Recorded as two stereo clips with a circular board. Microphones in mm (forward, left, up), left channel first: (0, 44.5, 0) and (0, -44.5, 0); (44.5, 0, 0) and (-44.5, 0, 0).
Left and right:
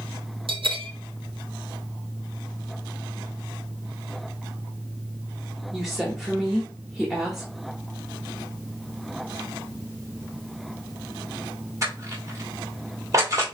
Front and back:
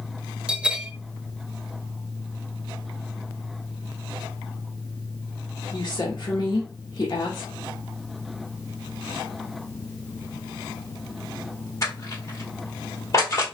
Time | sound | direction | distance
0.5 | a bell | 100° right | 0.6 m
5.7 | a woman speaking | 5° right | 1.1 m
11.8 | crushing | 45° right | 2 m